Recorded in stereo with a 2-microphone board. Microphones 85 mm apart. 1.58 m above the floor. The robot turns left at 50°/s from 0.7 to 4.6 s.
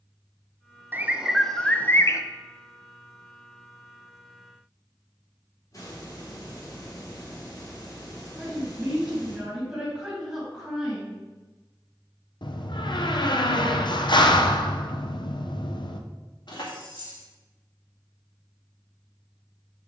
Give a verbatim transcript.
I didn't mean to be naughty, but I couldn't help crying.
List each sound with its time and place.
0.9 s a bird: 155° right, 0.5 m; by 2.2 s 140° left, 0.5 m
5.7 s a hiss: 45° left (ahead or behind), 2.5 m
8.4 s a woman speaking: 5° right (ahead or behind), 3.5 m
12.4 s a door slam: 65° left (ahead or behind), 0.7 m
16.5 s keys jangling: 65° left (ahead or behind), 2 m